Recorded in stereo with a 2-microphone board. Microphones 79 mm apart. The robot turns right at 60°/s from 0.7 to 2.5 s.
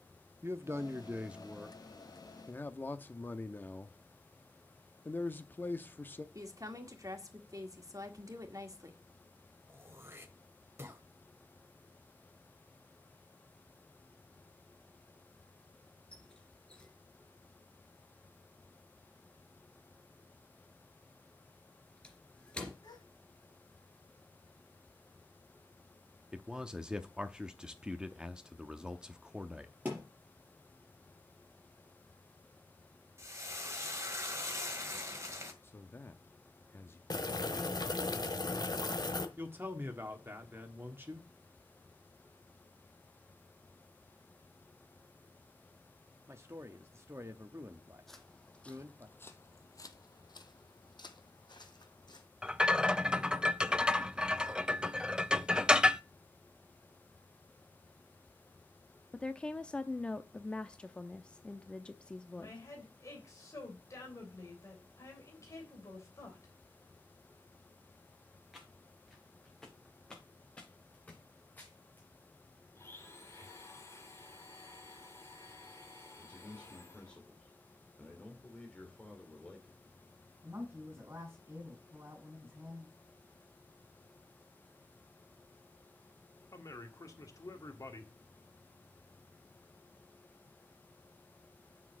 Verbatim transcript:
You have done your day's work and have lots of money now, and there is a place for some... He is coming to dress with Daisy, so I can do it nicely. It was as if archers disputed as to the results of Cordite. So that has... You'll tell me about that then, won't you? My story is the story of a ruined life. Ruined life. There came a sudden note of masterfulness into the gypsy's voice. My head aches so damnably that I am incapable of thought. It's against my principles, and I don't believe your father would like it. The monkey was at last able to pull out one of his hands. A Merry Christmas to everybody.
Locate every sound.
0.4 s a man speaking: 65° right, 0.8 m; by 6.2 s 45° left, 0.8 m
6.3 s a woman speaking: 45° right (ahead or behind), 1.8 m
9.7 s throat clearing: 30° right (ahead or behind), 1.6 m
16.1 s a squeak: 10° left (ahead or behind), 2.5 m
22.8 s a gasp: 55° left (ahead or behind), 2 m
26.3 s a man speaking: 10° right (ahead or behind), 0.8 m
29.9 s a thud: 20° right (ahead or behind), 4 m
33.2 s frying: 35° right (ahead or behind), 1.8 m
35.6 s a man speaking: 30° left (ahead or behind), 0.6 m
37.1 s boiling: 55° left (ahead or behind), 1.1 m
39.4 s a man speaking: 25° right (ahead or behind), 1.6 m
46.3 s a man speaking: 35° right (ahead or behind), 0.8 m
48.1 s footsteps: 5° left (ahead or behind), 1.4 m; by 52.3 s 60° left (ahead or behind), 1.9 m
52.4 s a rattle: 10° right (ahead or behind), 0.5 m
59.1 s a woman speaking: 10° left (ahead or behind), 0.6 m
62.3 s a woman speaking: 40° left (ahead or behind), 3 m
68.5 s footsteps: centre (ahead or behind), 4 m; by 72.1 s 25° left (ahead or behind), 3.5 m
72.8 s a blender: 35° left (ahead or behind), 2.5 m
76.2 s a man speaking: 10° left (ahead or behind), 2.5 m
80.4 s a woman speaking: 30° right (ahead or behind), 4.5 m
86.5 s a man speaking: 40° left (ahead or behind), 1.7 m